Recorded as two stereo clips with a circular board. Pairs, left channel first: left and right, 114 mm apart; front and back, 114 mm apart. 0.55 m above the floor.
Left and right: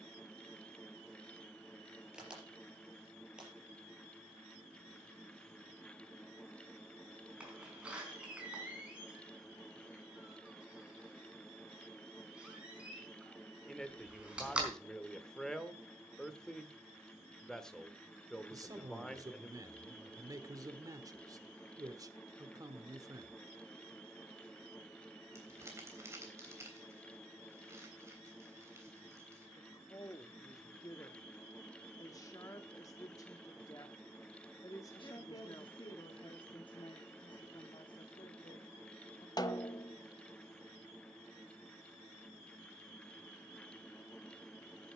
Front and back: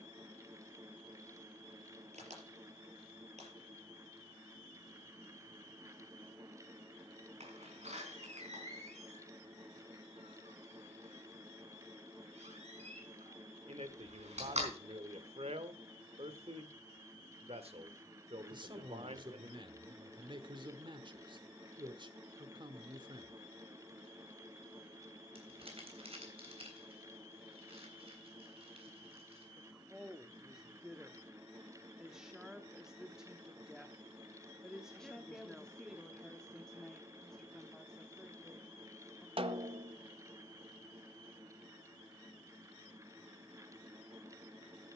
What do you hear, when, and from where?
2.1 s a crack: 170° right, 4.5 m
7.4 s a door slam: 170° right, 4 m
13.7 s a man speaking: 175° left, 1.2 m
18.5 s a man speaking: 140° right, 1.3 m
25.4 s crumpling: 155° right, 3.5 m
29.6 s a woman speaking: 100° left, 0.8 m
35.0 s a woman speaking: 80° left, 0.9 m
39.4 s a snare drum: 145° left, 0.7 m